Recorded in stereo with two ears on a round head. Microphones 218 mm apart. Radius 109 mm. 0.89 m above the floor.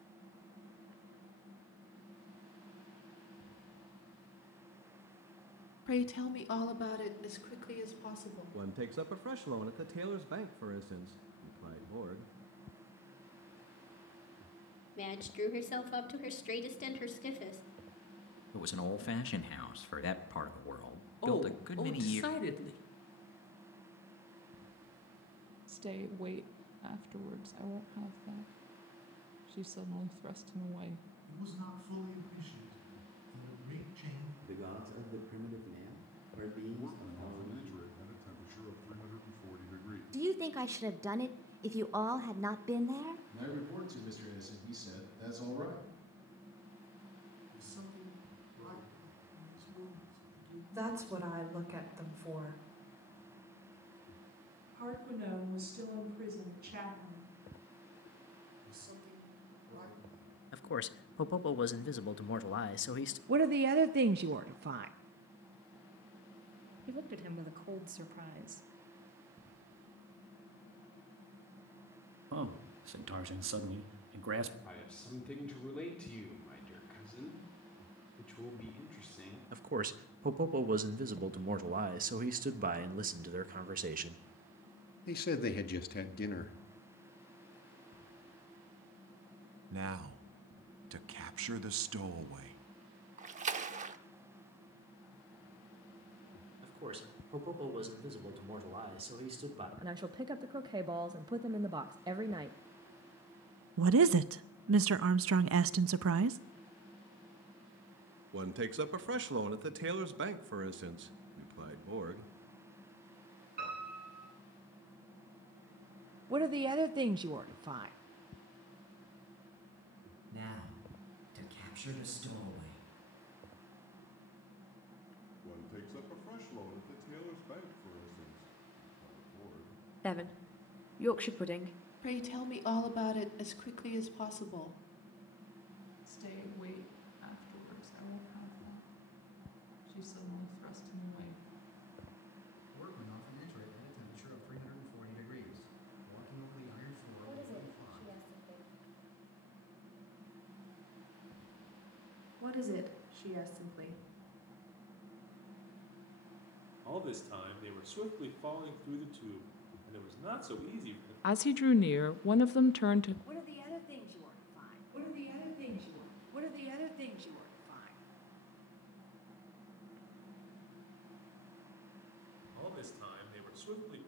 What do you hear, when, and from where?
5.9 s a woman speaking: 65° left (ahead or behind), 1.1 m; by 8.4 s 35° left (ahead or behind), 3 m
8.5 s a man speaking: 60° right (ahead or behind), 0.8 m
15.0 s a woman speaking: 35° left (ahead or behind), 2 m
18.5 s a man speaking: 60° left (ahead or behind), 1.2 m
21.2 s a woman speaking: 40° left (ahead or behind), 1.6 m
25.7 s a woman speaking: 25° right (ahead or behind), 0.8 m
31.3 s a man speaking: 70° right (ahead or behind), 7 m
34.4 s a man speaking: 40° right (ahead or behind), 2.5 m
36.7 s a man speaking: 10° left (ahead or behind), 2.5 m
40.1 s a woman speaking: 15° right (ahead or behind), 0.9 m
43.3 s a man speaking: 15° right (ahead or behind), 7.5 m
47.5 s a man speaking: 65° right (ahead or behind), 7.5 m
50.7 s a woman speaking: 10° right (ahead or behind), 4 m
54.8 s a woman speaking: 45° right (ahead or behind), 7.5 m
58.6 s a man speaking: 45° right (ahead or behind), 5 m
60.5 s a man speaking: 55° left (ahead or behind), 0.8 m
63.3 s a woman speaking: 45° right (ahead or behind), 0.6 m
66.9 s a woman speaking: 40° right (ahead or behind), 1.3 m
72.3 s a man speaking: 55° right (ahead or behind), 1.4 m
74.7 s a man speaking: 5° left (ahead or behind), 3 m
79.5 s a man speaking: 40° right (ahead or behind), 1.1 m
85.1 s a man speaking: 45° left (ahead or behind), 1.4 m
89.7 s a man speaking: 65° right (ahead or behind), 0.8 m
93.2 s a splash: 35° right (ahead or behind), 0.8 m
96.6 s a man speaking: 25° right (ahead or behind), 3 m
99.8 s a woman speaking: 20° right (ahead or behind), 0.7 m
103.8 s a woman speaking: 60° right (ahead or behind), 0.5 m
108.3 s a man speaking: 55° right (ahead or behind), 1.1 m
113.6 s a piano: 45° right (ahead or behind), 8.5 m
116.3 s a woman speaking: 20° right (ahead or behind), 0.5 m
120.3 s a man speaking: 55° right (ahead or behind), 4.5 m
125.4 s a man speaking: 15° left (ahead or behind), 2 m
130.0 s a woman speaking: 5° left (ahead or behind), 1.0 m
132.0 s a woman speaking: 30° left (ahead or behind), 1.7 m
136.1 s a woman speaking: 65° left (ahead or behind), 5 m
142.7 s a man speaking: 75° left (ahead or behind), 5 m
147.2 s a woman speaking: 25° right (ahead or behind), 5 m
152.4 s a woman speaking: 65° right (ahead or behind), 2.5 m
156.8 s a man speaking: 25° right (ahead or behind), 2.0 m
161.2 s a woman speaking: 45° left (ahead or behind), 0.6 m
163.2 s a woman speaking: 10° left (ahead or behind), 2.5 m
164.9 s a woman speaking: 40° right (ahead or behind), 5.5 m
166.3 s a woman speaking: 55° right (ahead or behind), 2 m
172.6 s a man speaking: 65° right (ahead or behind), 3.5 m